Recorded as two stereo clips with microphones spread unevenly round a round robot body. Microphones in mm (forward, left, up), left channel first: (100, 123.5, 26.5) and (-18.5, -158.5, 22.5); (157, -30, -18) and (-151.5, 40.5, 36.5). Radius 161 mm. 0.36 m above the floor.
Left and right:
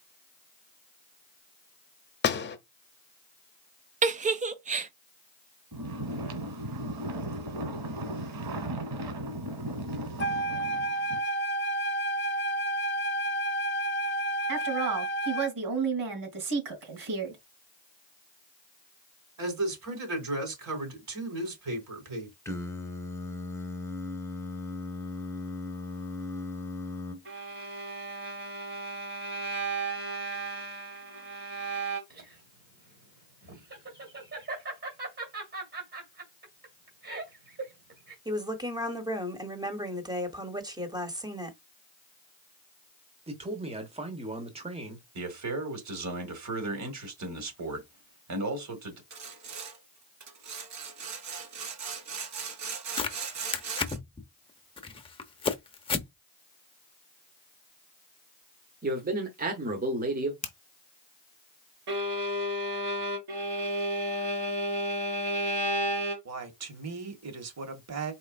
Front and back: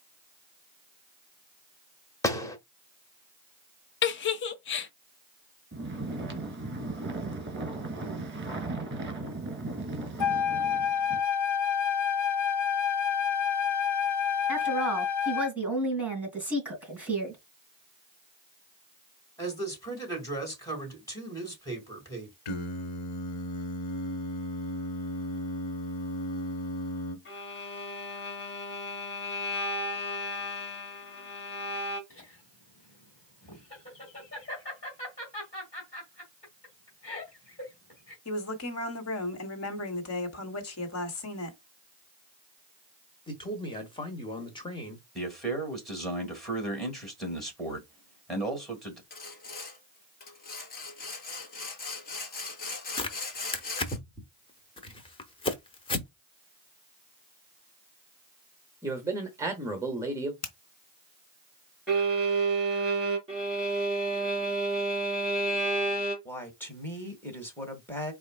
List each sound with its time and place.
2.2 s a door slam: 45° left, 0.8 m
4.0 s a giggle: 50° right, 0.6 m
5.7 s snoring: 135° right, 1.3 m
10.2 s a flute: 10° left, 0.7 m
14.5 s a woman speaking: 105° right, 2.5 m
19.4 s a man speaking: 90° right, 3.5 m
22.4 s singing: 15° right, 1.4 m
27.2 s a violin: 65° right, 2 m
32.1 s laughter: 70° right, 2.5 m
38.2 s a woman speaking: 40° right, 1.5 m
43.3 s a man speaking: 60° right, 1.1 m
45.1 s a man speaking: 95° right, 2 m
49.1 s sawing: 75° right, 1.5 m
53.0 s tearing paper: 10° left, 0.8 m
58.8 s a man speaking: 100° right, 0.9 m
60.4 s a finger snap: 5° left, 1.2 m
61.9 s a violin: 105° right, 2.5 m
63.3 s a violin: 120° right, 3 m
66.2 s a woman speaking: 90° right, 1.5 m